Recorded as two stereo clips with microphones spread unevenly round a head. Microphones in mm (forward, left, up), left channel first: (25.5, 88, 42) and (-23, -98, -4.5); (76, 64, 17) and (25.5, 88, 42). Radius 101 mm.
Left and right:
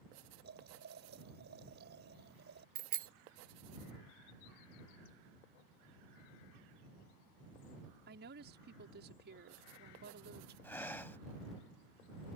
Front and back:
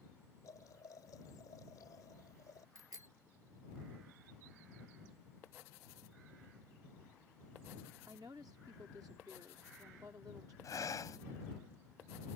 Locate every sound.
0.4 s boiling: 65° right
2.8 s a bicycle bell: 155° right
8.1 s a woman speaking: 145° right
10.6 s breathing: straight ahead